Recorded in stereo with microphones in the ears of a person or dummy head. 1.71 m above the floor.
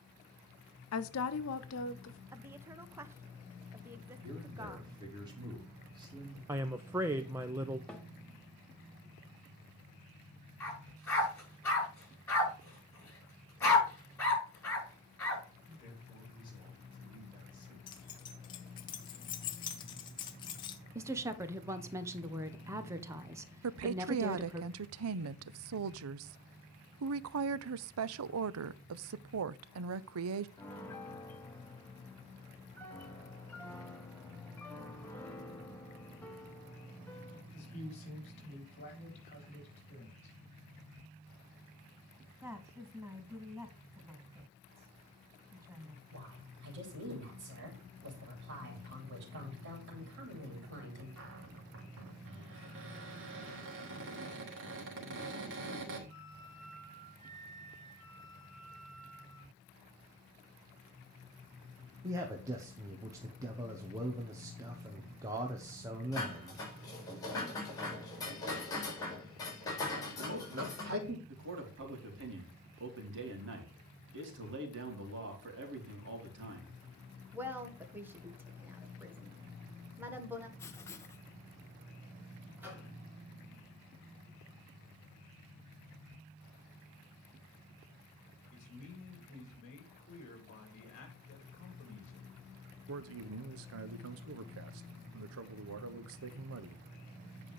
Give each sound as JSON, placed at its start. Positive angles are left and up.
{"t": 0.9, "sound": "a woman speaking", "side_deg": 85, "distance_m": 0.8}
{"t": 2.3, "sound": "a woman speaking", "side_deg": -15, "distance_m": 0.8}
{"t": 4.2, "sound": "a man speaking", "side_deg": -25, "distance_m": 4.0}
{"t": 6.5, "sound": "a woman speaking", "side_deg": -15, "distance_m": 0.5}
{"t": 7.9, "sound": "a snare drum", "side_deg": 5, "distance_m": 1.5}
{"t": 10.6, "sound": "a dog barking", "side_deg": 15, "distance_m": 8.0}
{"t": 15.7, "sound": "a man speaking", "side_deg": 25, "distance_m": 7.5}
{"t": 17.9, "sound": "keys jangling", "side_deg": 25, "distance_m": 0.8}
{"t": 20.9, "sound": "a woman speaking", "side_deg": -15, "distance_m": 0.8}
{"t": 23.6, "sound": "a woman speaking", "side_deg": -75, "distance_m": 0.5}
{"t": 30.6, "sound": "a piano", "side_deg": 10, "distance_m": 1.1}
{"t": 37.5, "sound": "a man speaking", "side_deg": 40, "distance_m": 5.5}
{"t": 42.4, "sound": "a woman speaking", "side_deg": -10, "distance_m": 2.5}
{"t": 46.1, "sound": "a woman speaking", "side_deg": -60, "distance_m": 3.5}
{"t": 51.2, "sound": "a cupboard door", "side_deg": -65, "distance_m": 3.0}
{"t": 56.1, "sound": "a flute", "side_deg": 25, "distance_m": 1.2}
{"t": 62.0, "sound": "a man speaking", "side_deg": -20, "distance_m": 1.2}
{"t": 66.1, "sound": "dishes clattering", "side_deg": 20, "distance_m": 4.5}
{"t": 70.0, "sound": "a man speaking", "side_deg": -55, "distance_m": 3.0}
{"t": 71.3, "sound": "a man speaking", "side_deg": -65, "distance_m": 3.5}
{"t": 77.3, "sound": "a woman speaking", "side_deg": -10, "distance_m": 1.7}
{"t": 80.6, "sound": "writing", "side_deg": 15, "distance_m": 0.8}
{"t": 82.6, "sound": "a microwave", "side_deg": -10, "distance_m": 5.0}
{"t": 88.5, "sound": "a man speaking", "side_deg": 40, "distance_m": 3.5}
{"t": 92.9, "sound": "a man speaking", "side_deg": -70, "distance_m": 0.8}